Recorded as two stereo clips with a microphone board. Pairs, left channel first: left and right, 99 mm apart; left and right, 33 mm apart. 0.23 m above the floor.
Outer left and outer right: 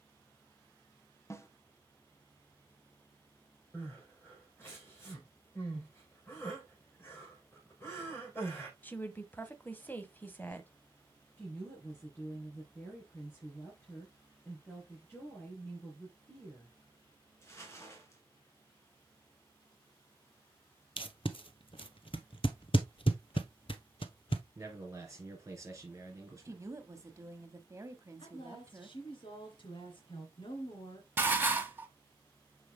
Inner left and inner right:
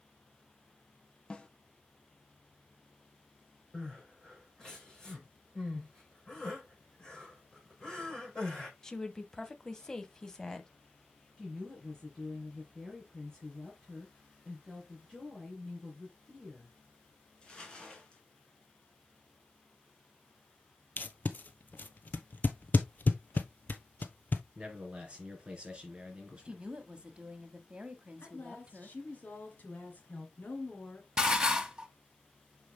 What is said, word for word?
She would be perfectly safe, he said. She knew it was the doing of the fairy prince who loved her, and felt a joy mingled with fear. Nevertheless, in your place I should marry the Englishman. She knew it was the doing of the fairy prince who loved her. She resolved to ask help no more.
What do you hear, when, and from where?
1.3 s a snare drum: 30° left (ahead or behind), 0.9 m
3.7 s crying: 25° left (ahead or behind), 5.5 m
8.8 s a woman speaking: 20° left (ahead or behind), 1.1 m
11.4 s a woman speaking: 20° left (ahead or behind), 4 m
17.4 s crumpling: 30° left (ahead or behind), 2.5 m
21.0 s tape being pulled: 65° left (ahead or behind), 0.9 m
24.6 s a man speaking: 30° right (ahead or behind), 4.5 m
26.4 s a woman speaking: 30° right (ahead or behind), 1.1 m
28.2 s a woman speaking: 60° left (ahead or behind), 3 m
31.2 s dishes clattering: 20° right (ahead or behind), 1.0 m